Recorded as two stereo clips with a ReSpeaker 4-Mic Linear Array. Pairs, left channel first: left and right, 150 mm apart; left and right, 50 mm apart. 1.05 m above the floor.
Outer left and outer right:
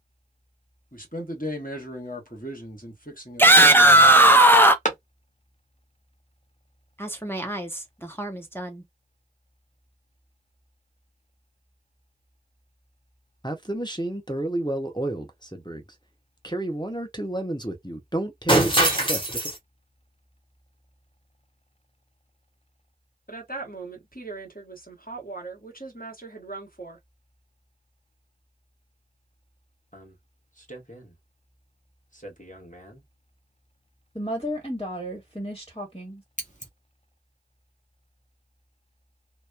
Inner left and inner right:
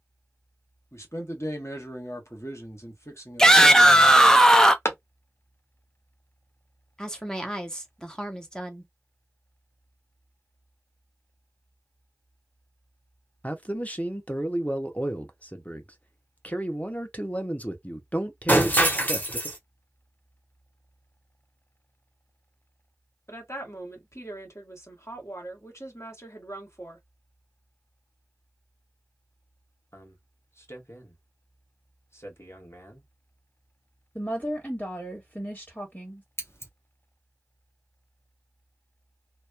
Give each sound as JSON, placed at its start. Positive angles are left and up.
{"t": 0.9, "sound": "a man speaking", "side_deg": 60, "distance_m": 1.0}
{"t": 3.4, "sound": "a shout", "side_deg": 15, "distance_m": 0.6}
{"t": 4.8, "sound": "a clap", "side_deg": 50, "distance_m": 0.7}
{"t": 7.0, "sound": "a woman speaking", "side_deg": 15, "distance_m": 0.6}
{"t": 13.4, "sound": "a man speaking", "side_deg": 25, "distance_m": 0.6}
{"t": 18.5, "sound": "breaking glass", "side_deg": 30, "distance_m": 0.9}
{"t": 23.3, "sound": "a woman speaking", "side_deg": 65, "distance_m": 1.1}
{"t": 29.9, "sound": "a man speaking", "side_deg": 55, "distance_m": 1.0}
{"t": 34.1, "sound": "a woman speaking", "side_deg": 30, "distance_m": 1.1}
{"t": 36.4, "sound": "scissors", "side_deg": 50, "distance_m": 0.7}